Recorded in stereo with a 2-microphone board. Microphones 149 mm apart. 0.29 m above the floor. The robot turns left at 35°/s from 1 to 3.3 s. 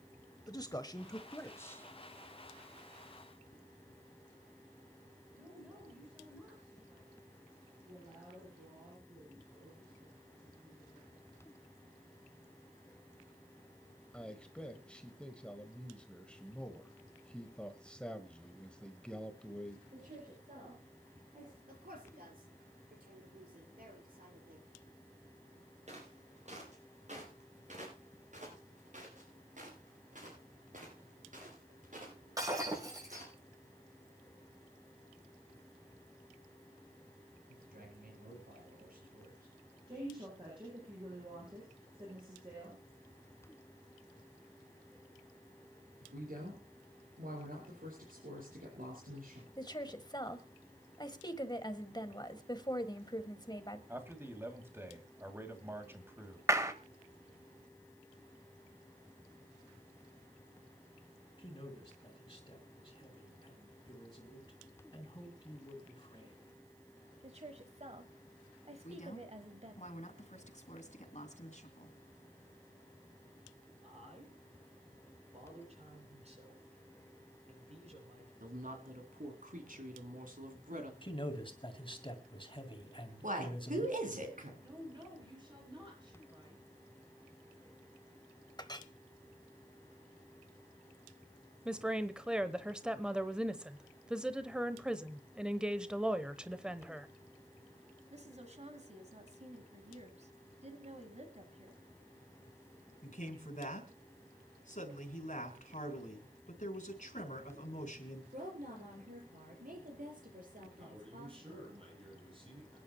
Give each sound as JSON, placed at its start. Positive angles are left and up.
{"t": 0.5, "sound": "a man speaking", "azimuth_deg": 55, "distance_m": 1.0}
{"t": 5.3, "sound": "a woman speaking", "side_deg": -15, "distance_m": 7.0}
{"t": 7.8, "sound": "a woman speaking", "side_deg": -40, "distance_m": 9.0}
{"t": 14.1, "sound": "a man speaking", "side_deg": 5, "distance_m": 1.3}
{"t": 19.9, "sound": "a woman speaking", "side_deg": -60, "distance_m": 7.5}
{"t": 21.7, "sound": "a woman speaking", "side_deg": -80, "distance_m": 5.0}
{"t": 25.9, "sound": "footsteps", "side_deg": -50, "distance_m": 5.5}
{"t": 32.4, "sound": "breaking glass", "side_deg": -25, "distance_m": 5.5}
{"t": 37.5, "sound": "a man speaking", "side_deg": -75, "distance_m": 7.5}
{"t": 39.9, "sound": "a woman speaking", "side_deg": -35, "distance_m": 9.5}
{"t": 46.0, "sound": "a woman speaking", "side_deg": -75, "distance_m": 5.5}
{"t": 49.6, "sound": "a woman speaking", "side_deg": 30, "distance_m": 1.6}
{"t": 53.9, "sound": "a man speaking", "side_deg": -15, "distance_m": 2.0}
{"t": 56.5, "sound": "a clap", "side_deg": -20, "distance_m": 1.4}
{"t": 61.4, "sound": "a man speaking", "side_deg": 30, "distance_m": 2.5}
{"t": 67.2, "sound": "a woman speaking", "side_deg": -45, "distance_m": 1.2}
{"t": 68.8, "sound": "a woman speaking", "side_deg": 55, "distance_m": 2.5}
{"t": 73.8, "sound": "a man speaking", "side_deg": -45, "distance_m": 7.0}
{"t": 78.4, "sound": "a woman speaking", "side_deg": -65, "distance_m": 3.0}
{"t": 81.0, "sound": "a man speaking", "side_deg": 35, "distance_m": 2.0}
{"t": 83.2, "sound": "a woman speaking", "side_deg": -65, "distance_m": 3.5}
{"t": 84.6, "sound": "a woman speaking", "side_deg": -30, "distance_m": 6.5}
{"t": 88.6, "sound": "a clink", "side_deg": 30, "distance_m": 0.8}
{"t": 91.7, "sound": "a woman speaking", "side_deg": -5, "distance_m": 0.9}
{"t": 98.1, "sound": "a woman speaking", "side_deg": -50, "distance_m": 2.5}
{"t": 103.0, "sound": "a man speaking", "side_deg": 55, "distance_m": 3.5}
{"t": 108.3, "sound": "a woman speaking", "side_deg": -65, "distance_m": 6.0}
{"t": 110.8, "sound": "a man speaking", "side_deg": -35, "distance_m": 9.0}